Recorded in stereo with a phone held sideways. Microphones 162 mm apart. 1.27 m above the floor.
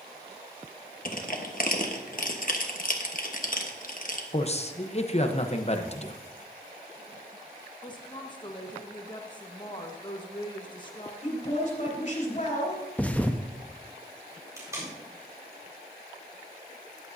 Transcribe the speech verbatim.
Of course, if you have nothing better to do. This constellated in the depths of Mars, those readers describe. You boys might wish as well.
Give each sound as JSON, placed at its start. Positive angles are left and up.
{"t": 1.1, "sound": "crushing", "side_deg": 55, "distance_m": 1.1}
{"t": 4.3, "sound": "a man speaking", "side_deg": 40, "distance_m": 0.9}
{"t": 7.8, "sound": "a woman speaking", "side_deg": 25, "distance_m": 1.4}
{"t": 11.2, "sound": "a woman speaking", "side_deg": 45, "distance_m": 3.5}
{"t": 13.0, "sound": "a thud", "side_deg": 10, "distance_m": 0.7}
{"t": 14.6, "sound": "tape being pulled", "side_deg": -20, "distance_m": 4.0}